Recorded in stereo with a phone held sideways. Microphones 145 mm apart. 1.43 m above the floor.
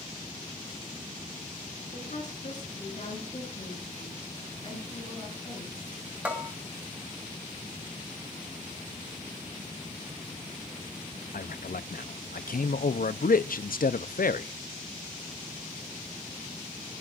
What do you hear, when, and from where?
1.9 s a woman speaking: 60° left (ahead or behind), 9 m; by 5.9 s 25° left (ahead or behind), 10 m
6.2 s a bell: 10° right (ahead or behind), 3 m
11.3 s a man speaking: 75° left (ahead or behind), 0.6 m